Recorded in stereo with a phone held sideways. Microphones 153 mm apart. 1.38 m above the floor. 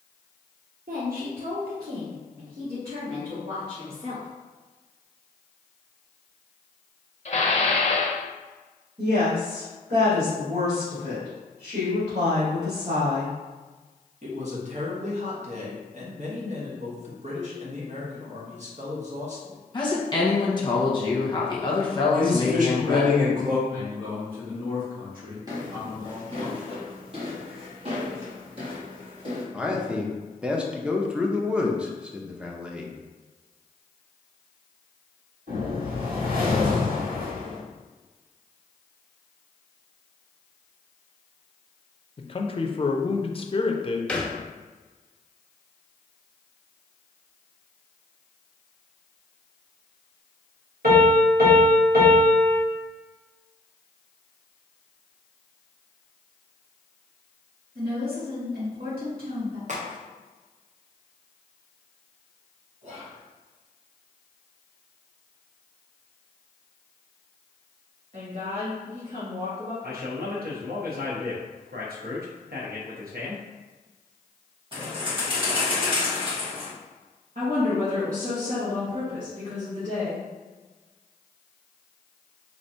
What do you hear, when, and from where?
0.9 s a woman speaking: 60° right (ahead or behind), 0.8 m; by 4.3 s 65° right (ahead or behind), 2.5 m
7.2 s dishes clattering: 45° left (ahead or behind), 0.5 m
9.0 s a woman speaking: 85° right, 1.7 m
14.2 s a woman speaking: 50° right (ahead or behind), 1.1 m
19.7 s a woman speaking: 30° left (ahead or behind), 1.0 m
22.1 s a man speaking: 60° right (ahead or behind), 1.3 m
23.7 s a man speaking: 70° right (ahead or behind), 1.5 m
25.5 s footsteps: 25° right (ahead or behind), 1.6 m; by 29.4 s 45° right (ahead or behind), 3.5 m
29.5 s a man speaking: 10° right (ahead or behind), 0.6 m
35.5 s a whoosh: 70° right (ahead or behind), 1.3 m
42.2 s a man speaking: 35° left (ahead or behind), 0.5 m
44.1 s a thud: 10° left (ahead or behind), 0.7 m
50.8 s a piano: 80° right, 1.7 m
57.8 s a woman speaking: 75° right (ahead or behind), 2.0 m
59.7 s a crack: 55° right (ahead or behind), 0.7 m
62.8 s whispering: 45° right (ahead or behind), 1.8 m
68.1 s a woman speaking: 50° right (ahead or behind), 1.2 m
69.8 s a man speaking: 80° right, 0.7 m
74.7 s a bird: 35° right (ahead or behind), 1.6 m
77.3 s a woman speaking: 60° right (ahead or behind), 1.3 m